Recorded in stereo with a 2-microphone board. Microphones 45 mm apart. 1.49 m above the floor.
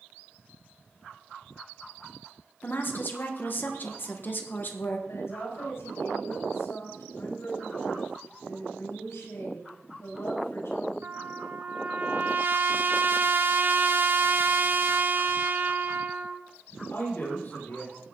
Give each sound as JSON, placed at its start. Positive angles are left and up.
{"t": 2.6, "sound": "a woman speaking", "side_deg": 45, "distance_m": 1.6}
{"t": 5.1, "sound": "a woman speaking", "side_deg": 80, "distance_m": 6.5}
{"t": 11.0, "sound": "a trumpet", "side_deg": -50, "distance_m": 0.8}
{"t": 16.9, "sound": "a man speaking", "side_deg": 55, "distance_m": 5.5}